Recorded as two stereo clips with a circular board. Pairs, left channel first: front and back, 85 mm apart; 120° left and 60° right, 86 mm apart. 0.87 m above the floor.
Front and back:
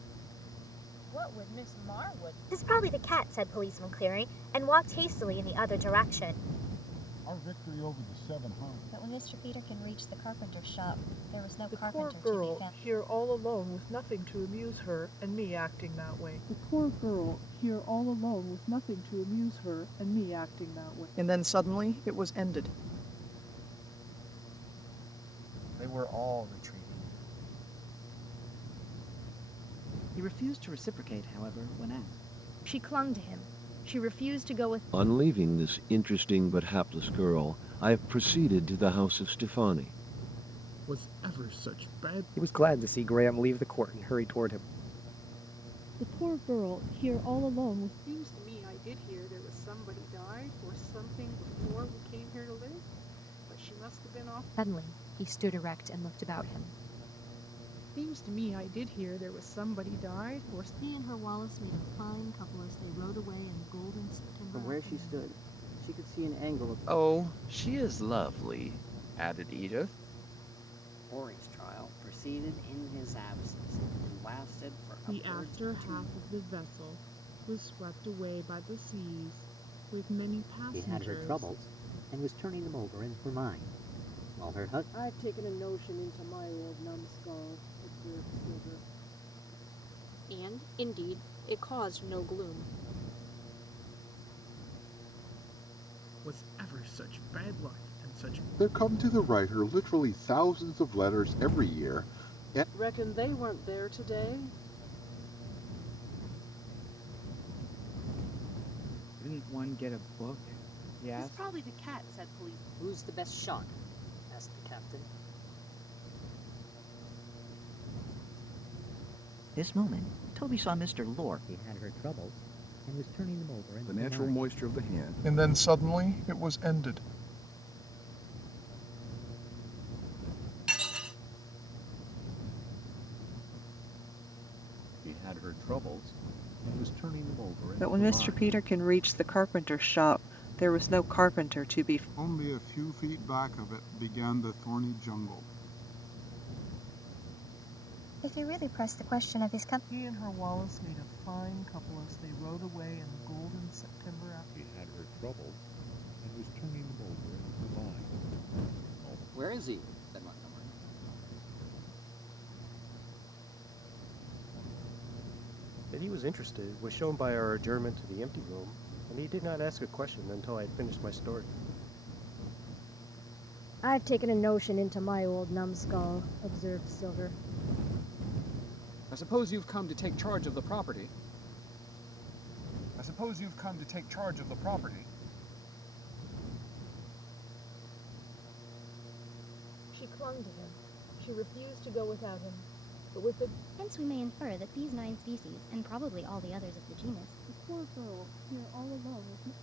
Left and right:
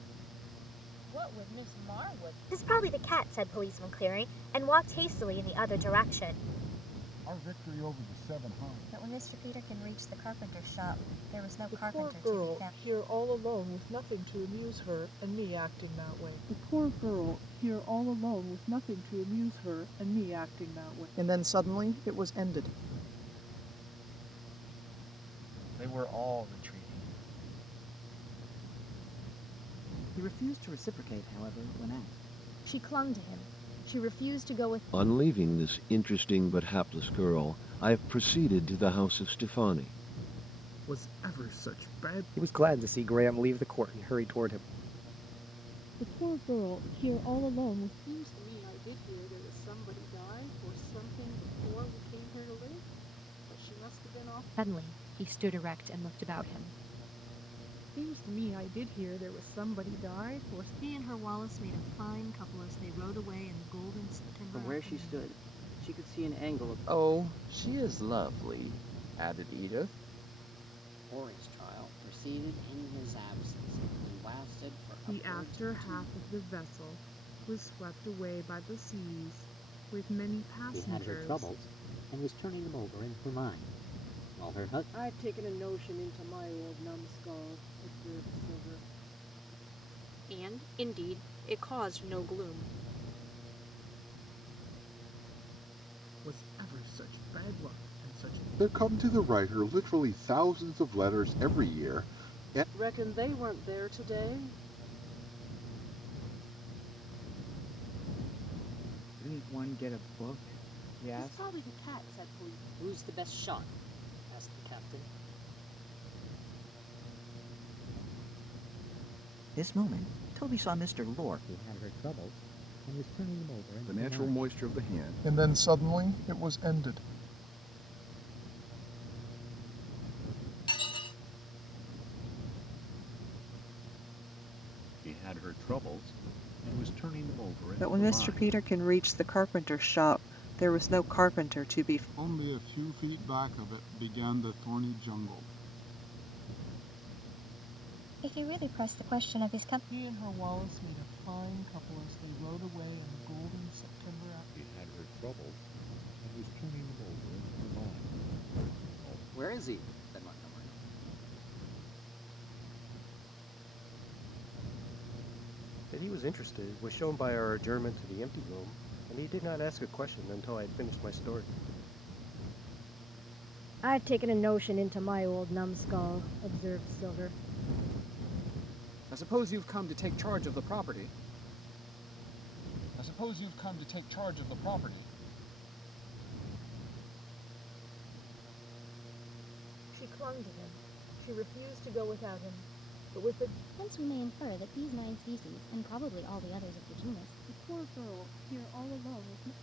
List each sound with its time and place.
1.1 s a woman speaking: 45° right; by 2.4 s 30° right
2.5 s a woman speaking: 60° left
7.3 s a man speaking: 15° right
8.9 s a woman speaking: 10° right
11.7 s a woman speaking: 70° right
16.5 s a woman speaking: 10° right
21.2 s a woman speaking: 95° right
25.8 s a man speaking: 135° right
30.2 s a man speaking: 80° left
32.7 s a woman speaking: 105° left
34.9 s a man speaking: 150° left
40.9 s a man speaking: 170° left
42.4 s a man speaking: 30° right
46.0 s a woman speaking: 110° left
48.1 s a woman speaking: 100° left
54.6 s a woman speaking: 5° right
58.0 s a woman speaking: 90° right
60.8 s a woman speaking: 30° left
64.5 s a man speaking: 145° right
66.9 s a woman speaking: 90° right
71.1 s a man speaking: 60° right
75.1 s a woman speaking: straight behind
80.7 s a man speaking: 135° left
84.9 s a woman speaking: 25° left
90.3 s a woman speaking: 25° left
96.2 s a man speaking: 95° right
98.6 s a man speaking: 30° right
102.7 s a woman speaking: 25° right
109.2 s a man speaking: 65° left
111.2 s a woman speaking: 95° left
112.8 s a man speaking: 40° right
119.6 s a man speaking: 115° right
121.5 s a man speaking: 75° left
123.9 s a man speaking: 20° right
125.2 s a woman speaking: 95° right
130.7 s dishes clattering: 100° left
135.0 s a man speaking: 160° right
137.8 s a woman speaking: 65° left
142.2 s a man speaking: 45° right
148.2 s a woman speaking: 45° right
149.9 s a woman speaking: 55° right
154.5 s a man speaking: 60° left
159.3 s a man speaking: 165° left
165.9 s a man speaking: 155° left
173.8 s a woman speaking: 5° right
179.1 s a man speaking: 20° right
183.0 s a man speaking: 125° left
189.9 s a woman speaking: 10° right
193.8 s a woman speaking: 100° left
197.5 s a woman speaking: 165° right